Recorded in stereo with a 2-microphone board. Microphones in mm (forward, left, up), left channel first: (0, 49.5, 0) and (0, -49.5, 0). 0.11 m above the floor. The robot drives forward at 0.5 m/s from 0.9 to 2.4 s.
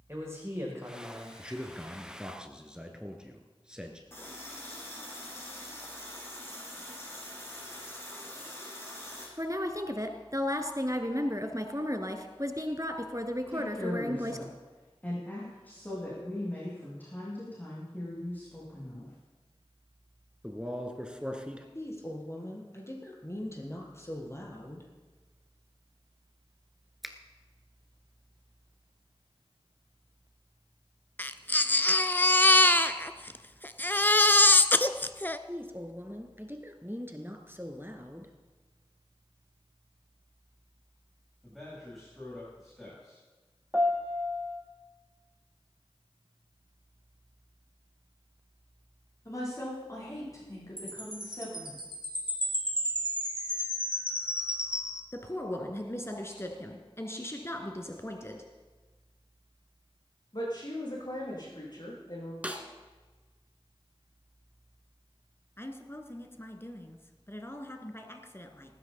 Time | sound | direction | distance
0.1 | a man speaking | 30° right (ahead or behind) | 6 m
1.4 | a man speaking | 10° right (ahead or behind) | 1.3 m
4.1 | a running tap | 25° left (ahead or behind) | 4 m
9.4 | a woman speaking | 35° right (ahead or behind) | 1.4 m
13.5 | a woman speaking | 20° left (ahead or behind) | 6.5 m
20.4 | a man speaking | 10° right (ahead or behind) | 1.6 m
21.8 | a woman speaking | 30° left (ahead or behind) | 4 m
27.0 | a finger snap | centre (ahead or behind) | 1.2 m
31.2 | a baby crying | 20° left (ahead or behind) | 0.5 m
35.5 | a woman speaking | 25° right (ahead or behind) | 1.9 m
41.4 | a man speaking | centre (ahead or behind) | 8.5 m
43.7 | a piano | 15° right (ahead or behind) | 2.0 m
49.2 | a woman speaking | 35° left (ahead or behind) | 9 m
50.8 | a chime | 50° right (ahead or behind) | 2 m
55.1 | a woman speaking | 25° left (ahead or behind) | 1.4 m
60.3 | a woman speaking | 50° left (ahead or behind) | 7.5 m
62.4 | a snare drum | 15° right (ahead or behind) | 1.4 m
65.6 | a woman speaking | 25° left (ahead or behind) | 1.5 m